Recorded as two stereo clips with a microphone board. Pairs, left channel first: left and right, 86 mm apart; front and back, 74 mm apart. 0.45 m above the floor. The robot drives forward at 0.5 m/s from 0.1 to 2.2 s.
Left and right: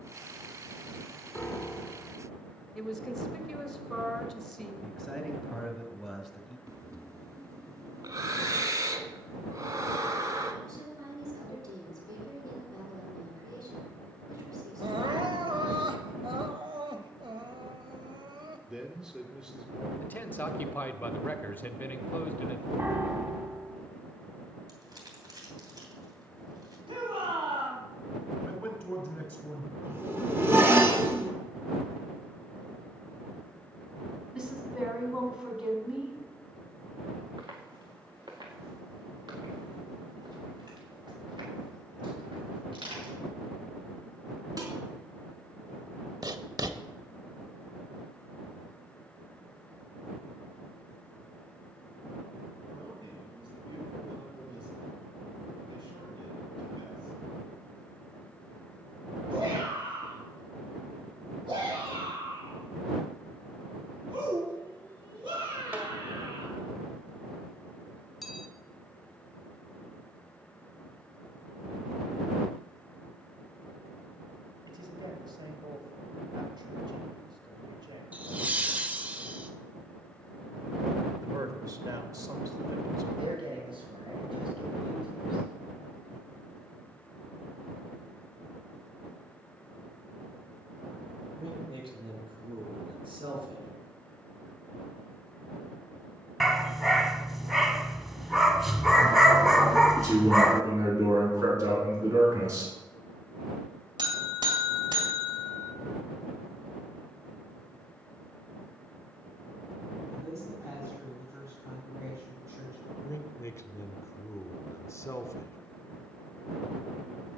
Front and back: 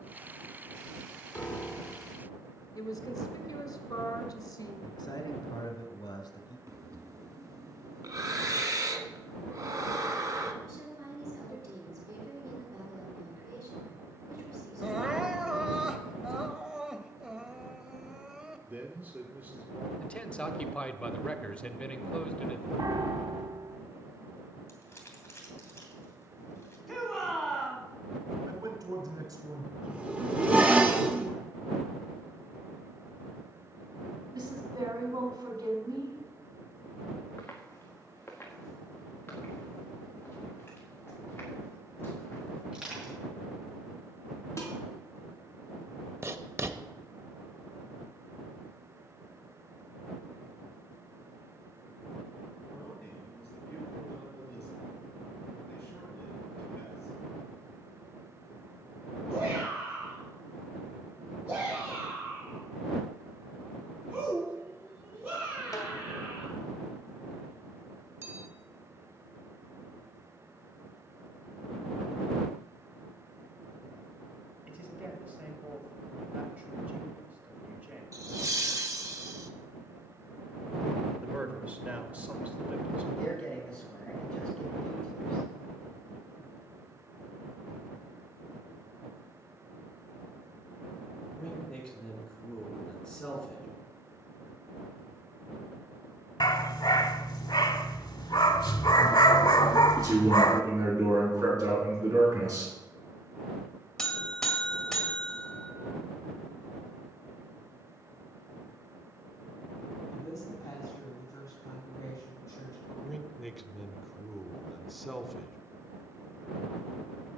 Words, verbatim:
It was conspicuous far to see. The exciting part of it was the people. Shermani's other teams wavering in the battle of preparation, which received strong emotional attention. Then, said Missus Bond. The tents occupied by the wreckers had been enclosed in a... I went towards the next one. Missus Berry won't forgive me. Now, some celebrities. They're getting this far. I can just get YouTubers. I mean, it makes them cruel and selfish. The two women opened their door and crept out into the darkness. This the pastor of the First Congregational Church. Drink makes men cruel and selfish.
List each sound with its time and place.
1.4 s a piano: 35° left, 0.6 m; by 2.2 s 120° left, 0.5 m
2.8 s a woman speaking: 5° left, 1.7 m
4.8 s a man speaking: straight ahead, 2 m
6.7 s breathing: 140° right, 1.5 m
10.6 s a woman speaking: 135° right, 6.5 m
14.8 s crying: 100° right, 1.1 m
18.7 s a man speaking: 160° right, 1.0 m
20.0 s a man speaking: 55° left, 0.8 m
22.8 s a piano: 155° right, 0.9 m
24.7 s crumpling: 55° right, 2.5 m
26.9 s a shout: 90° right, 3.5 m
28.5 s a man speaking: 165° left, 3 m
29.8 s a zipper: 125° right, 1.3 m
34.3 s a woman speaking: 170° right, 3.5 m
37.4 s footsteps: 60° right, 2.5 m; by 42.6 s 65° right, 6 m
42.7 s crushing: 105° right, 5 m
44.6 s dishes clattering: 50° right, 4 m
46.2 s writing: 130° right, 0.8 m
52.7 s a man speaking: 85° right, 6.5 m
59.3 s a shout: 115° right, 5 m
65.7 s a snare drum: 20° right, 1.8 m
68.2 s a bell: 175° left, 1.3 m
74.7 s a man speaking: 115° right, 2.5 m
78.1 s laughter: 160° right, 1.3 m
81.2 s a man speaking: 120° right, 1.5 m
83.2 s a man speaking: 80° right, 5.5 m
91.4 s a man speaking: 80° right, 4.5 m
96.4 s a dog barking: straight ahead, 0.8 m
100.0 s a man speaking: 145° right, 5.5 m
104.0 s a buzzer: 80° right, 2.5 m
110.1 s a woman speaking: 40° right, 2.5 m
113.0 s a man speaking: 90° left, 0.9 m